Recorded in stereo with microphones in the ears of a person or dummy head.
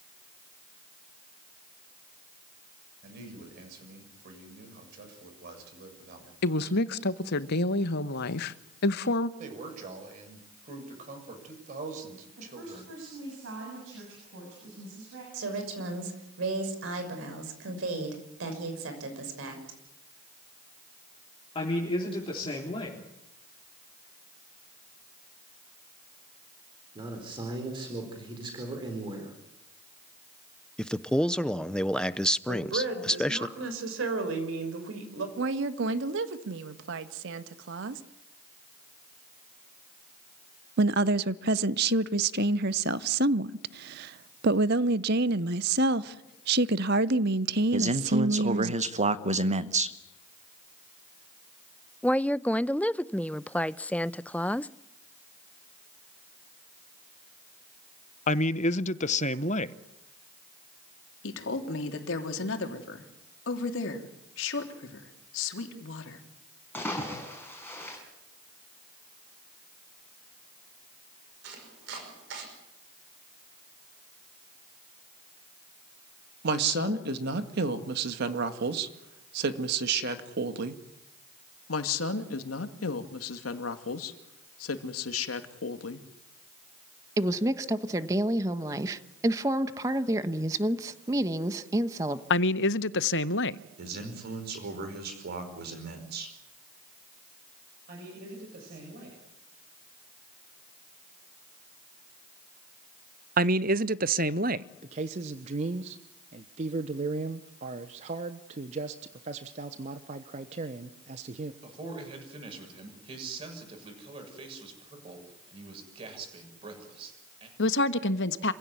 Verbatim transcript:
I knew you would answer me, for you knew how dreadful it was to live without me. It was mixed up with their daily home life and formed. They were jolly and proved to comfort to thousands of the children. The first person we saw in the church porch was Missus Rex. Sir Richmond's raised eyebrows conveyed that he accepted this fact. I mean, isn't it the same lake? Not a sign of smoke could he discover anywhere. If the poles are long, they will act as springs, bread especially. Does not necessarily mean the wheat. Look. Why, you're going to live with me, replied Santa Claus. When others were present, she would restrain herself somewhat, but with only Jane and myself, she could hardly maintain. His influence over his flock was immense. Why, you're going to live with me, replied Santa Claus. I mean, isn't it the same lake? He told me that there was another river, over there, Short River, sweet water. My son is not ill, Missus Van Raffles, said Missus Shadd coldly. My son is not ill, Missus Van Raffles, said Missus Shadd coldly. It was mixed up with their daily home life and formed part of their amusements, meetings, and celebrations. I mean, isn't it the same lake? His influence over his flock was immense. I mean, isn't it the same lake? I mean, isn't it the same lake? The cases of dreams and fever delirium are as hard to adjust to Professor Stout's modified criterion as to Hume. Before it had finished with him, his sensitively colored face was purple, and he was gasping, breathless. It was hard to convince Pat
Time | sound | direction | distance
3.0 | a man speaking | 60° right (ahead or behind) | 7 m
6.4 | a woman speaking | 60° left (ahead or behind) | 1.0 m
9.4 | a man speaking | 45° right (ahead or behind) | 6.5 m
12.4 | a woman speaking | 85° right | 7.5 m
15.3 | a woman speaking | 80° right | 6 m
21.6 | a man speaking | 30° left (ahead or behind) | 3.5 m
26.9 | a man speaking | 25° right (ahead or behind) | 4 m
30.8 | a man speaking | 5° left (ahead or behind) | 0.8 m
32.5 | a woman speaking | 85° right | 4.5 m
35.4 | a woman speaking | 75° right (ahead or behind) | 1.6 m
40.8 | a woman speaking | 60° right (ahead or behind) | 0.6 m
47.7 | a man speaking | 40° right (ahead or behind) | 0.9 m
52.0 | a woman speaking | 10° left (ahead or behind) | 0.5 m
58.3 | a man speaking | 45° left (ahead or behind) | 0.8 m
61.2 | a woman speaking | 75° left (ahead or behind) | 3.5 m
66.7 | a splash | 10° left (ahead or behind) | 6 m
71.4 | chopping | 70° right (ahead or behind) | 6 m
76.4 | a woman speaking | 65° right (ahead or behind) | 1.9 m
81.7 | a woman speaking | 85° left | 2 m
87.2 | a woman speaking | 20° right (ahead or behind) | 1.2 m
92.3 | a man speaking | 70° left (ahead or behind) | 0.6 m
93.8 | a man speaking | 60° right (ahead or behind) | 5 m
97.9 | a man speaking | 55° right (ahead or behind) | 7.5 m
103.4 | a man speaking | 50° right (ahead or behind) | 0.6 m
104.8 | a man speaking | 40° right (ahead or behind) | 1.1 m
111.6 | a man speaking | 35° right (ahead or behind) | 7.5 m
117.6 | a woman speaking | 70° left (ahead or behind) | 1.2 m